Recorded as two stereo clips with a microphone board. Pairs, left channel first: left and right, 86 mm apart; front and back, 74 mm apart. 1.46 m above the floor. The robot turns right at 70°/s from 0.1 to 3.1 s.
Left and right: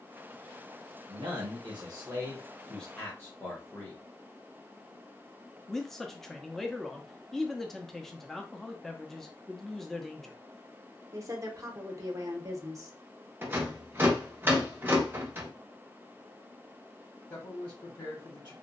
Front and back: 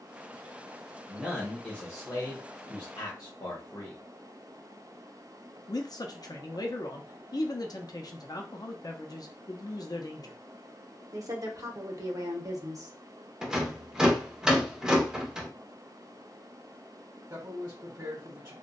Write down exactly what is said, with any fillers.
None is a slave whose acts are free. With such a training later on, even the temptations of alcoholic beverages would lose their danger. They said their papa would be away on business. Pepper was prepared for the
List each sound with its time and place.
1.1 s a man speaking: 110° right, 0.9 m; by 4.0 s 35° left, 0.9 m
5.7 s a man speaking: 5° left, 0.6 m
11.1 s a woman speaking: 140° right, 0.7 m
13.4 s a rattle: 110° right, 0.7 m
17.3 s a man speaking: 130° left, 1.1 m